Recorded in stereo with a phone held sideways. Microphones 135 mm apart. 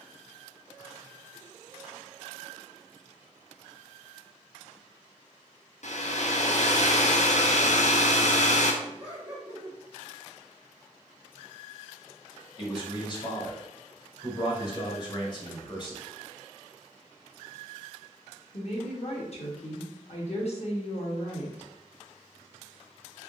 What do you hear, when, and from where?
5.8 s a hair dryer: 60° left (ahead or behind), 0.6 m
8.8 s laughter: 10° right (ahead or behind), 1.2 m
12.6 s a man speaking: 35° left (ahead or behind), 1.1 m
18.5 s a woman speaking: 50° left (ahead or behind), 1.0 m